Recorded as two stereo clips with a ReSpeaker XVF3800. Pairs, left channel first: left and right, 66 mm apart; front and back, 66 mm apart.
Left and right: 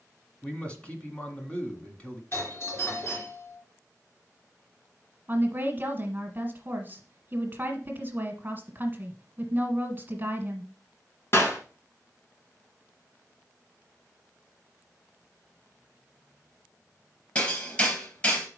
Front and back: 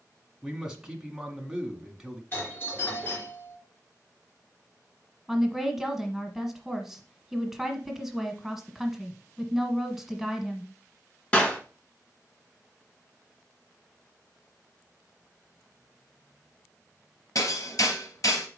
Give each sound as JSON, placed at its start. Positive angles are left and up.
{"t": 0.4, "sound": "a man speaking", "azimuth_deg": 110, "distance_m": 1.3}
{"t": 2.3, "sound": "a doorbell", "azimuth_deg": 50, "distance_m": 3.5}
{"t": 5.3, "sound": "a woman speaking", "azimuth_deg": -100, "distance_m": 1.3}
{"t": 11.3, "sound": "a clap", "azimuth_deg": 60, "distance_m": 1.8}
{"t": 17.4, "sound": "hammering", "azimuth_deg": 20, "distance_m": 2.0}